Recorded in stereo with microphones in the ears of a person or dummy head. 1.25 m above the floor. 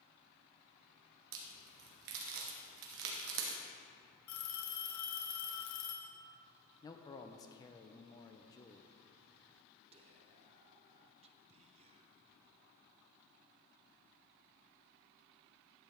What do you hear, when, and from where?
1.3 s a crack: 60° right (ahead or behind), 0.9 m
4.3 s a phone ringing: 80° left, 1.2 m
6.8 s a man speaking: 20° left (ahead or behind), 0.6 m
9.9 s whispering: 30° right (ahead or behind), 0.6 m